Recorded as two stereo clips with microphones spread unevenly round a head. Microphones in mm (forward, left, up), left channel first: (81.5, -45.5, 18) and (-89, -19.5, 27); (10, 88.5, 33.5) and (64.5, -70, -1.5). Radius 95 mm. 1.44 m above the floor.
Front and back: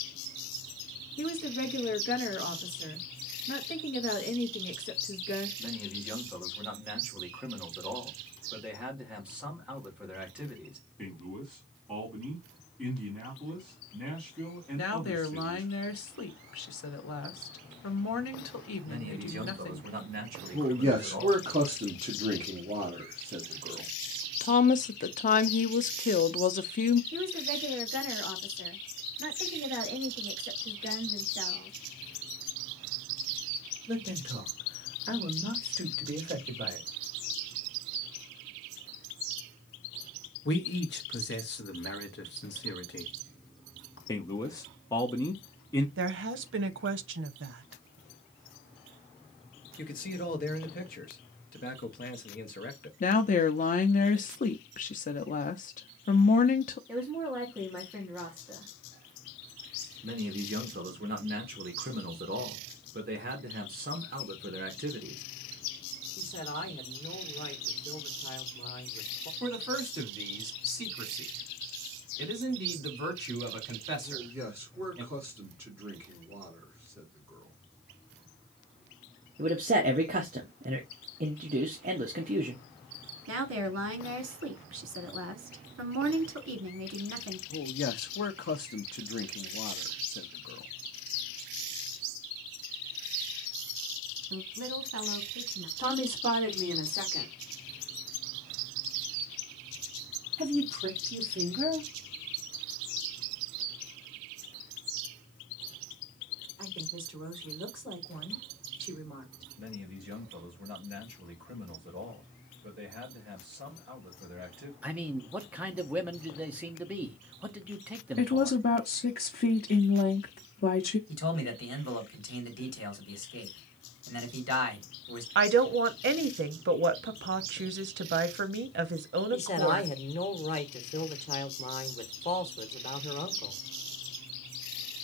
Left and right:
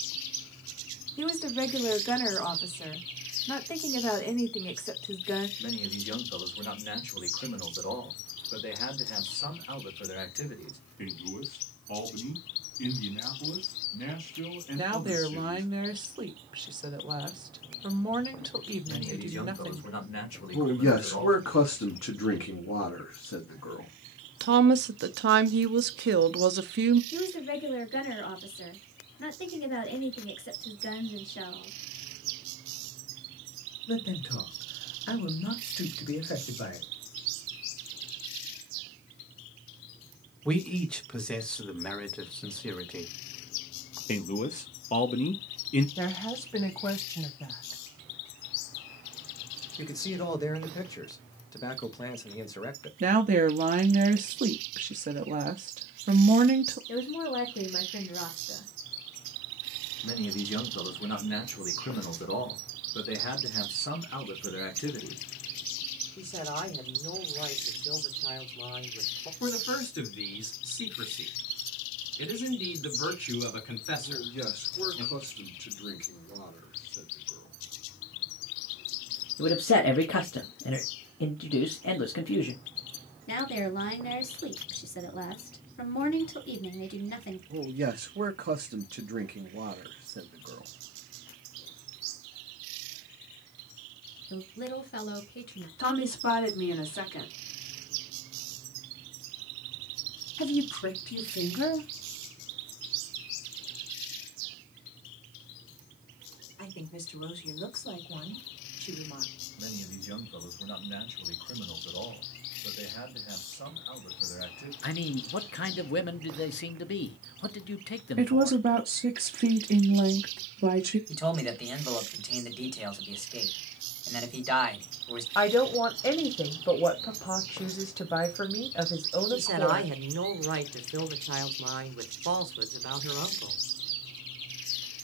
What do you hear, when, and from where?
1.2 s a woman speaking: 40° left, 1.1 m
5.6 s a man speaking: 85° left, 1.5 m
11.0 s a man speaking: 80° left, 2 m
14.8 s a woman speaking: 5° right, 1.0 m
18.9 s a man speaking: 125° left, 2.0 m
20.5 s a man speaking: 110° left, 0.9 m
24.4 s a woman speaking: 50° right, 0.5 m
27.1 s a woman speaking: 140° left, 2.5 m
33.9 s a man speaking: 110° left, 2 m
40.5 s a man speaking: 30° left, 1.0 m
44.1 s a man speaking: 60° left, 0.5 m
46.0 s a woman speaking: 175° right, 0.7 m
49.8 s a man speaking: 40° left, 0.9 m
53.0 s a woman speaking: 45° right, 0.5 m
56.9 s a woman speaking: 90° left, 1.1 m
60.0 s a man speaking: 130° left, 0.9 m
66.2 s a man speaking: 60° left, 1.5 m
69.4 s a man speaking: 105° left, 3.5 m
74.0 s a man speaking: 95° left, 2.5 m
79.4 s a man speaking: 120° left, 0.7 m
83.3 s a woman speaking: 155° left, 1.3 m
87.5 s a man speaking: 30° right, 0.5 m
94.3 s a woman speaking: 150° left, 1.1 m
95.8 s a woman speaking: 105° left, 2.5 m
100.4 s a woman speaking: 115° left, 1.1 m
106.6 s a woman speaking: 105° left, 3 m
109.6 s a man speaking: 135° left, 4 m
114.8 s a man speaking: 90° left, 0.7 m
118.2 s a woman speaking: 40° right, 0.6 m
121.1 s a man speaking: 25° left, 1.6 m
125.3 s a woman speaking: 175° right, 0.7 m
129.3 s a man speaking: 60° right, 0.8 m